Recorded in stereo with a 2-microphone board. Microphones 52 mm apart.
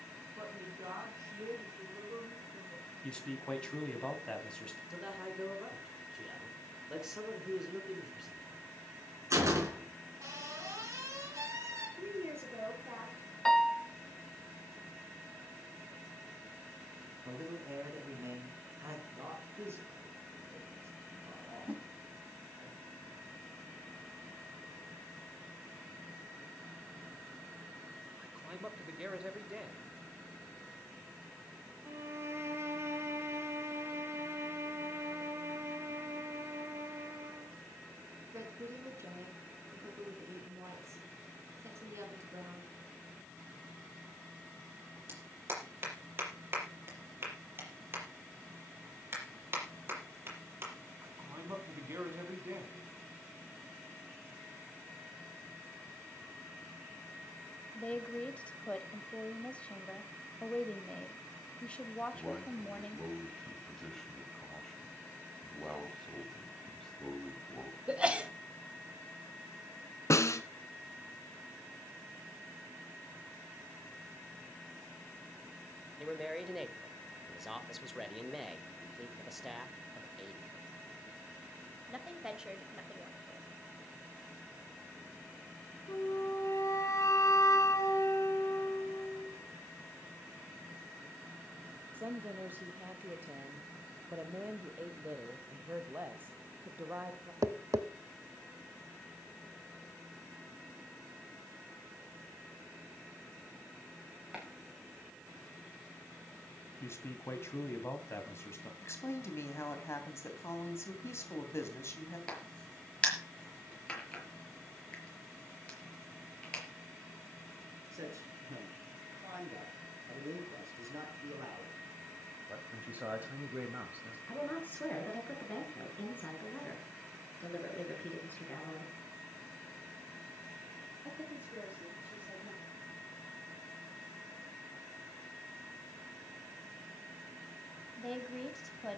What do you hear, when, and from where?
0.4 s a woman speaking: 65° right (ahead or behind), 3.5 m
3.0 s a man speaking: 15° left (ahead or behind), 3 m
4.9 s a man speaking: 10° right (ahead or behind), 5 m
9.3 s a door slam: 65° right (ahead or behind), 3.5 m
12.0 s a woman speaking: 50° right (ahead or behind), 6 m
13.4 s a piano: 10° left (ahead or behind), 1.6 m
17.2 s a man speaking: 55° right (ahead or behind), 4.5 m
19.1 s a man speaking: 50° right (ahead or behind), 5.5 m
21.7 s a whoosh: 25° right (ahead or behind), 0.9 m
28.2 s a man speaking: 15° right (ahead or behind), 1.5 m
31.9 s a violin: 50° right (ahead or behind), 1.9 m
38.3 s a woman speaking: 60° right (ahead or behind), 5 m
45.1 s a clap: 45° right (ahead or behind), 6 m
51.0 s a man speaking: 50° right (ahead or behind), 3.5 m
57.7 s a woman speaking: 20° left (ahead or behind), 1.6 m
62.1 s a man speaking: 10° left (ahead or behind), 2 m
67.9 s a sneeze: 20° right (ahead or behind), 2 m
70.1 s a snare drum: 65° left (ahead or behind), 1.0 m
76.0 s a man speaking: 5° right (ahead or behind), 1.3 m
81.9 s a woman speaking: 15° right (ahead or behind), 1.7 m
85.9 s a flute: 75° left (ahead or behind), 2 m
91.9 s a woman speaking: 40° right (ahead or behind), 1.0 m
97.4 s tapping: 75° right (ahead or behind), 0.8 m
104.3 s chopping: 20° right (ahead or behind), 6.5 m
106.8 s a man speaking: 50° left (ahead or behind), 2 m
108.8 s a woman speaking: 55° left (ahead or behind), 2.5 m
112.3 s a crack: 20° left (ahead or behind), 5.5 m
117.9 s a man speaking: 70° right (ahead or behind), 4.5 m
122.5 s a man speaking: 35° right (ahead or behind), 1.5 m
124.3 s a woman speaking: 35° left (ahead or behind), 5.5 m
131.0 s a woman speaking: 35° right (ahead or behind), 7.5 m
138.0 s a woman speaking: centre (ahead or behind), 1.9 m